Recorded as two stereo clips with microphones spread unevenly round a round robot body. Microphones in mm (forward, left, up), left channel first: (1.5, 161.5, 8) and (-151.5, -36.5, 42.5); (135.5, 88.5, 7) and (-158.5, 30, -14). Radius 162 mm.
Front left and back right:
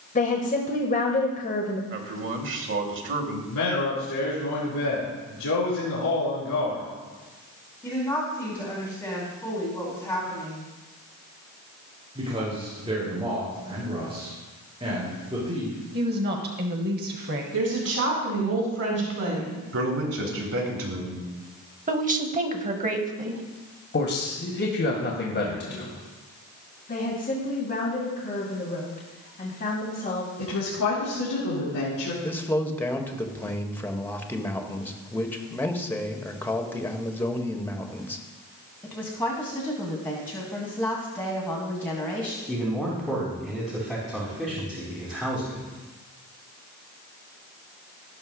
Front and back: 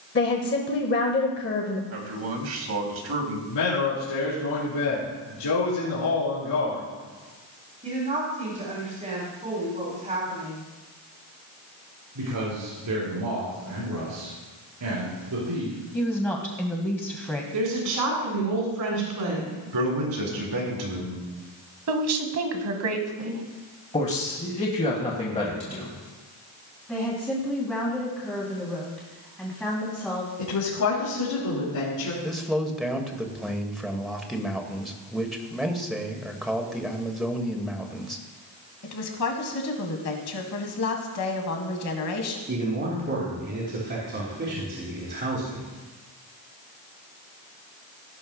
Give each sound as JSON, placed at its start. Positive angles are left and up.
{"t": 0.1, "sound": "a woman speaking", "azimuth_deg": 40, "distance_m": 1.2}
{"t": 1.9, "sound": "a man speaking", "azimuth_deg": -155, "distance_m": 2.0}
{"t": 3.5, "sound": "a man speaking", "azimuth_deg": 20, "distance_m": 4.0}
{"t": 7.8, "sound": "a woman speaking", "azimuth_deg": 130, "distance_m": 3.5}
{"t": 12.2, "sound": "a man speaking", "azimuth_deg": 165, "distance_m": 5.5}
{"t": 15.9, "sound": "a woman speaking", "azimuth_deg": -75, "distance_m": 1.4}
{"t": 17.5, "sound": "a woman speaking", "azimuth_deg": -145, "distance_m": 3.5}
{"t": 19.7, "sound": "a man speaking", "azimuth_deg": -155, "distance_m": 4.0}
{"t": 21.9, "sound": "a woman speaking", "azimuth_deg": 175, "distance_m": 1.7}
{"t": 23.9, "sound": "a man speaking", "azimuth_deg": 75, "distance_m": 1.9}
{"t": 26.9, "sound": "a woman speaking", "azimuth_deg": 100, "distance_m": 2.5}
{"t": 30.4, "sound": "a woman speaking", "azimuth_deg": 25, "distance_m": 4.0}
{"t": 32.2, "sound": "a man speaking", "azimuth_deg": 110, "distance_m": 1.3}
{"t": 38.8, "sound": "a woman speaking", "azimuth_deg": -25, "distance_m": 1.9}
{"t": 42.5, "sound": "a man speaking", "azimuth_deg": 140, "distance_m": 3.0}